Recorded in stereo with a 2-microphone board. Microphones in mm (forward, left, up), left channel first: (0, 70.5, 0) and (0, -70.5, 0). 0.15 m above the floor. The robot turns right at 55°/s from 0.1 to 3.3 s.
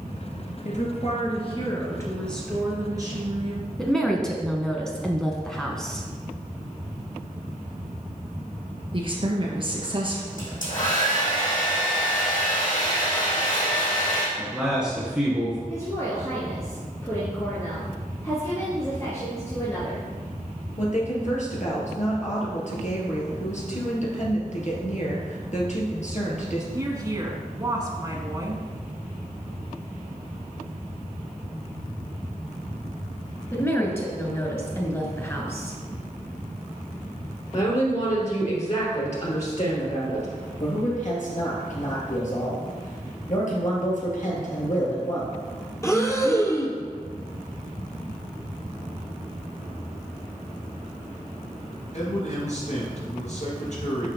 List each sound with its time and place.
0.7 s a woman speaking: 80° left, 2 m; by 3.6 s 130° right, 2 m
3.8 s a woman speaking: 5° left (ahead or behind), 1.2 m
8.9 s a woman speaking: 35° right (ahead or behind), 2 m
10.4 s a hair dryer: 70° left (ahead or behind), 2.5 m
14.4 s a man speaking: 5° right (ahead or behind), 1.6 m
15.7 s a woman speaking: 20° left (ahead or behind), 2 m
20.8 s a woman speaking: 60° left (ahead or behind), 2.5 m
26.7 s a woman speaking: 25° right (ahead or behind), 1.4 m
33.5 s a woman speaking: 20° left (ahead or behind), 1.9 m
37.5 s a woman speaking: 55° left (ahead or behind), 3.5 m
40.6 s a man speaking: 65° left (ahead or behind), 3 m
45.8 s breathing: 20° left (ahead or behind), 1.1 m
51.9 s a man speaking: 60° left (ahead or behind), 2 m